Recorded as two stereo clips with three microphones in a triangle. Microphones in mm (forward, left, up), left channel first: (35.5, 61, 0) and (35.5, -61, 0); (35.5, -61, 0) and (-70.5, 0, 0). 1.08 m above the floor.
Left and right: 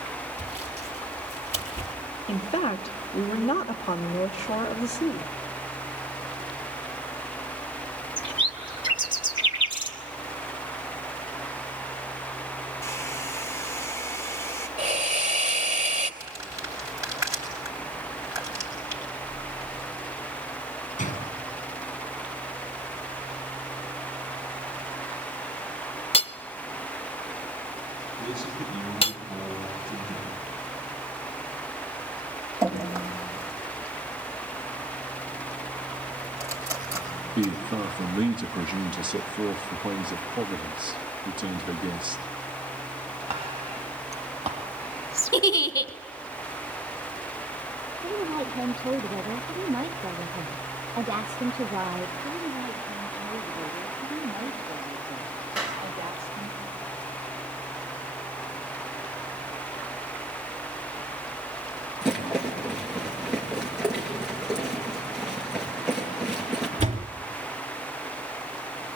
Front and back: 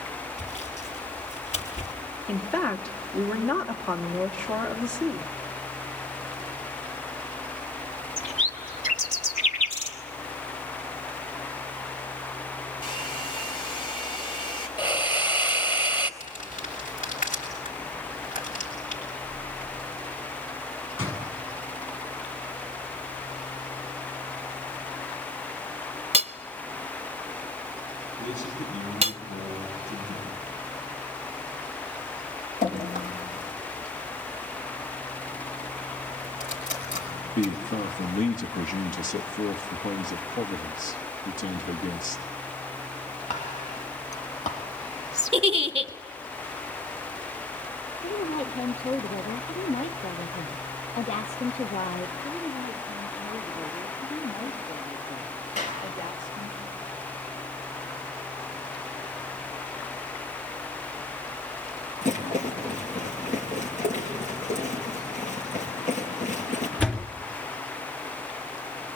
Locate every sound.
0.4 s sawing: 55° right, 3.5 m
2.3 s a woman speaking: 50° left, 1.6 m
8.2 s a bird: 40° right, 3 m
12.8 s a hair dryer: 20° left, 3.5 m
14.8 s a hiss: 80° right, 3.5 m
16.2 s crumpling: 25° right, 8 m
21.0 s a door slam: 80° left, 8 m
26.1 s hammering: 125° left, 0.5 m
28.2 s a man speaking: 10° right, 9 m
32.6 s dripping: 20° right, 6.5 m
37.4 s a man speaking: 35° right, 1.2 m
43.3 s whispering: 55° right, 2 m
45.3 s a giggle: 140° left, 0.9 m
48.0 s a woman speaking: 35° right, 0.8 m
52.2 s a woman speaking: 50° right, 2 m
55.5 s a clap: 5° right, 10 m
62.0 s a rattle: 5° right, 7.5 m
66.8 s a door slam: 110° right, 2.0 m